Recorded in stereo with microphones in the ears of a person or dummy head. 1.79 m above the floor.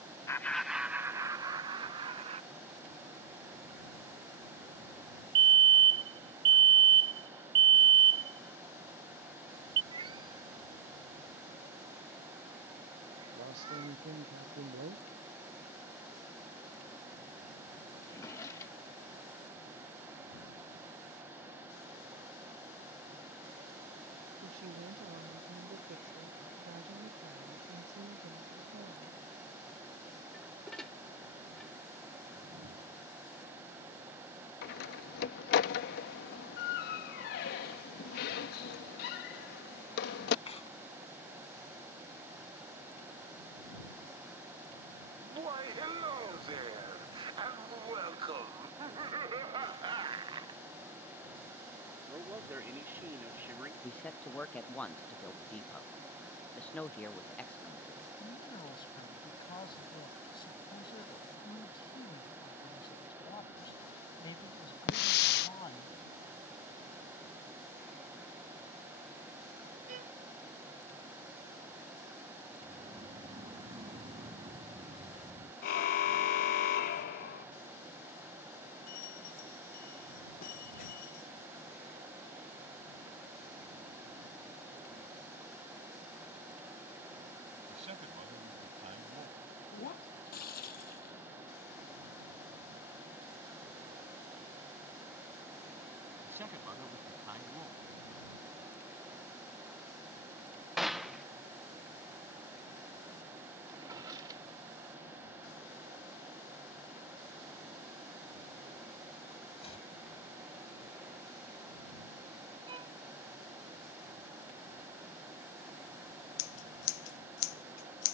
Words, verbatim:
Lost anything, Captain Blake? As she went on looking at the picture, dodging the crowds, and seeing things before her. Why, hello there, and welcome. Nor was there any sheen of shimmering. We set to work at once to build the depot. The snow here was excellent. Minerals grow because of the supposed routine properties of its waters. Maybe it was good as a line. Second mother was the Time Wolf. What? The second mother was the Time Wolf.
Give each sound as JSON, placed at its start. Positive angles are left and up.
{"t": 0.3, "sound": "laughter", "side_deg": 10}
{"t": 5.3, "sound": "a fire alarm", "side_deg": -60}
{"t": 9.9, "sound": "a cat meowing", "side_deg": -25}
{"t": 13.3, "sound": "a man speaking", "side_deg": -55}
{"t": 18.0, "sound": "a drawer", "side_deg": 20}
{"t": 24.4, "sound": "a woman speaking", "side_deg": -45}
{"t": 30.3, "sound": "dishes clattering", "side_deg": 0}
{"t": 32.3, "sound": "a whoosh", "side_deg": -75}
{"t": 34.6, "sound": "a door slam", "side_deg": 50}
{"t": 40.5, "sound": "tearing paper", "side_deg": 30}
{"t": 45.2, "sound": "laughter", "side_deg": -30}
{"t": 52.1, "sound": "a man speaking", "side_deg": -15}
{"t": 53.8, "sound": "a man speaking", "side_deg": 0}
{"t": 58.2, "sound": "a man speaking", "side_deg": 20}
{"t": 64.9, "sound": "a hiss", "side_deg": 60}
{"t": 69.9, "sound": "a violin", "side_deg": -45}
{"t": 72.6, "sound": "a sliding door", "side_deg": -35}
{"t": 75.6, "sound": "a car horn", "side_deg": 45}
{"t": 78.9, "sound": "a bell", "side_deg": 40}
{"t": 87.7, "sound": "a man speaking", "side_deg": -40}
{"t": 89.7, "sound": "breaking glass", "side_deg": 45}
{"t": 96.2, "sound": "a man speaking", "side_deg": -15}
{"t": 100.8, "sound": "a gunshot", "side_deg": -5}
{"t": 103.7, "sound": "a drawer", "side_deg": -20}
{"t": 109.6, "sound": "chopping", "side_deg": 25}
{"t": 112.7, "sound": "a violin", "side_deg": -30}
{"t": 116.4, "sound": "scissors", "side_deg": 65}